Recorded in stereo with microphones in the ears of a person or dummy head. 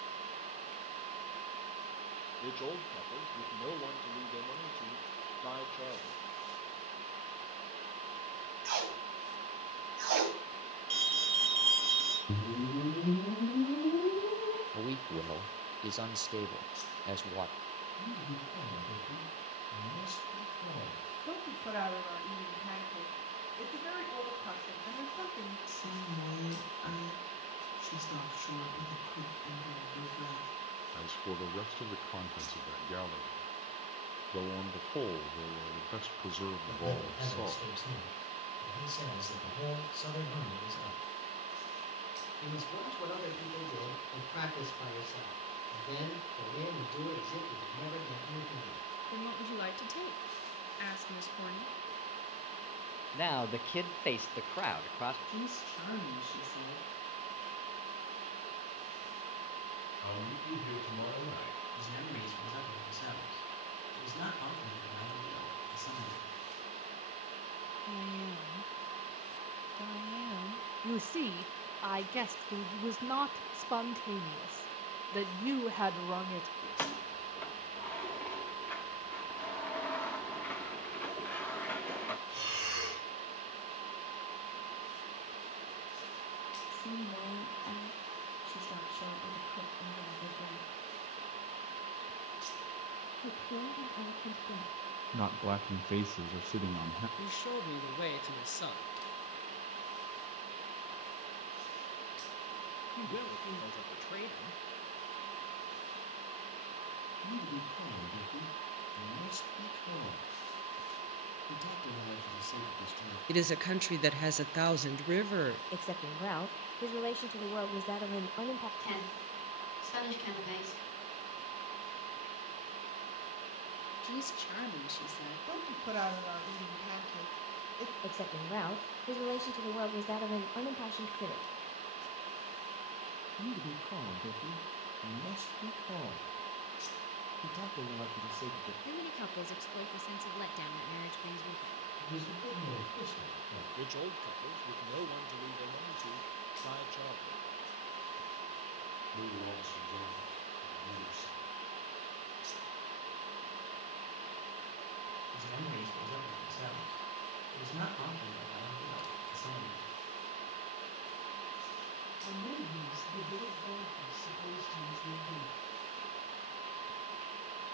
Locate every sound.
2.4 s a man speaking: 5° left (ahead or behind), 1.3 m
8.7 s tape being pulled: 50° right (ahead or behind), 1.9 m
10.9 s an alarm: 30° right (ahead or behind), 1.8 m
12.3 s a whoosh: 20° left (ahead or behind), 0.9 m
14.7 s a man speaking: 25° right (ahead or behind), 0.6 m
18.0 s a man speaking: 55° left (ahead or behind), 5.5 m
21.3 s a woman speaking: 5° right (ahead or behind), 2.5 m
25.7 s a woman speaking: 80° left, 3.5 m
30.9 s a man speaking: 5° left (ahead or behind), 0.9 m
36.7 s a man speaking: 25° left (ahead or behind), 5 m
42.4 s a man speaking: 25° left (ahead or behind), 5 m
49.1 s a woman speaking: 55° left (ahead or behind), 1.2 m
53.1 s a man speaking: 5° left (ahead or behind), 0.8 m
55.3 s a woman speaking: 70° left (ahead or behind), 2 m
60.0 s a man speaking: 90° left, 4.5 m
61.8 s a man speaking: 60° left (ahead or behind), 8 m
67.8 s a woman speaking: 10° right (ahead or behind), 0.7 m
70.8 s a woman speaking: 10° right (ahead or behind), 0.5 m
76.6 s keys jangling: 10° left (ahead or behind), 0.6 m
82.3 s breathing: 25° right (ahead or behind), 4 m
86.7 s a woman speaking: 30° left (ahead or behind), 2.5 m
93.2 s a woman speaking: 55° left (ahead or behind), 1.4 m
95.1 s a man speaking: 40° right (ahead or behind), 0.6 m
97.2 s a man speaking: 50° left (ahead or behind), 1.0 m
103.0 s a woman speaking: 50° left (ahead or behind), 1.1 m
107.2 s a man speaking: 80° left, 2 m
113.3 s a woman speaking: 50° right (ahead or behind), 0.6 m
115.7 s a woman speaking: 10° left (ahead or behind), 0.9 m
118.8 s a woman speaking: 40° left (ahead or behind), 8 m
124.0 s a woman speaking: 50° left (ahead or behind), 2 m
125.5 s a woman speaking: 25° right (ahead or behind), 1.8 m
128.0 s a woman speaking: 10° left (ahead or behind), 1.6 m
133.4 s a man speaking: 10° right (ahead or behind), 1.7 m
138.8 s a woman speaking: 60° left (ahead or behind), 1.2 m
142.0 s a man speaking: 60° left (ahead or behind), 5.5 m
143.8 s a man speaking: 70° right (ahead or behind), 0.7 m
149.1 s a man speaking: 60° right (ahead or behind), 3 m
155.3 s a man speaking: 40° right (ahead or behind), 3.5 m
162.2 s a woman speaking: 30° left (ahead or behind), 6.5 m